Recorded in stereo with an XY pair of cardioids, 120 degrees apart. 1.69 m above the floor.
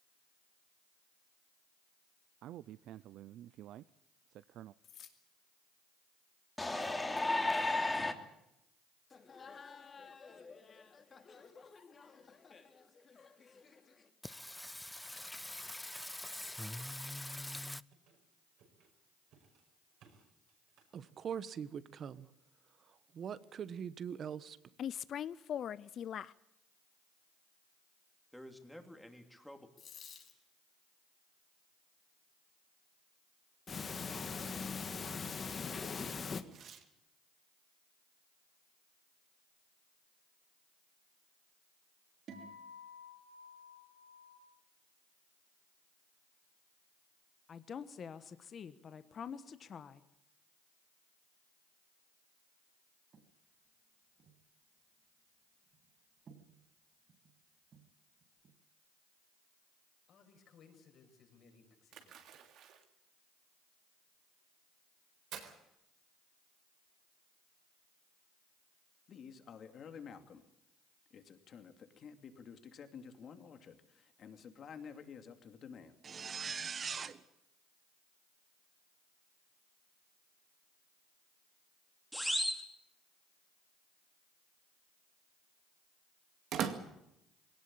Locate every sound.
2.4 s a man speaking: 65° right, 0.5 m
4.8 s keys jangling: 55° left, 2.5 m
6.6 s a shout: 10° left, 3 m
9.1 s laughter: 30° left, 3 m
14.2 s singing: 5° left, 0.5 m
17.9 s a squeak: 65° right, 5.5 m
20.9 s a woman speaking: 45° right, 1.2 m
24.8 s a woman speaking: 50° left, 0.6 m
28.3 s a man speaking: 5° left, 3 m
29.8 s a dropped coin: 40° left, 6.5 m
33.7 s ticking: 30° left, 1.7 m
36.5 s tearing paper: 50° right, 2.5 m
42.3 s a guitar: 55° right, 6 m
47.5 s a woman speaking: 40° left, 1.3 m
53.1 s footsteps: 45° right, 5.5 m
60.1 s a man speaking: 55° left, 6.5 m
61.9 s a splash: 65° right, 3 m
65.3 s breaking glass: 70° right, 4 m
69.1 s a man speaking: 50° left, 2.5 m
76.0 s a zipper: 35° right, 1.2 m
82.1 s a siren: straight ahead, 3 m
86.5 s a door slam: 60° right, 2 m